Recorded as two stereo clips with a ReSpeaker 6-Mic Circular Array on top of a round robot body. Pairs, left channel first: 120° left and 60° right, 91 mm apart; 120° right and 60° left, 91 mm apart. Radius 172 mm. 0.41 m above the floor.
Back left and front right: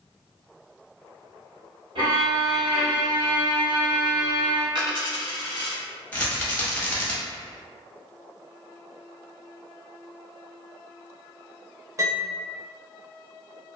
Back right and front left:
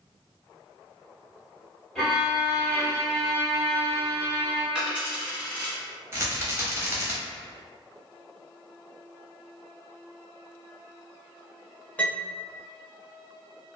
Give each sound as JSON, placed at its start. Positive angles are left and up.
{"t": 1.9, "sound": "a violin", "azimuth_deg": -40, "distance_m": 1.6}
{"t": 4.8, "sound": "a dropped coin", "azimuth_deg": -25, "distance_m": 1.3}
{"t": 6.1, "sound": "a rattle", "azimuth_deg": 75, "distance_m": 1.2}
{"t": 12.0, "sound": "a piano", "azimuth_deg": -55, "distance_m": 1.1}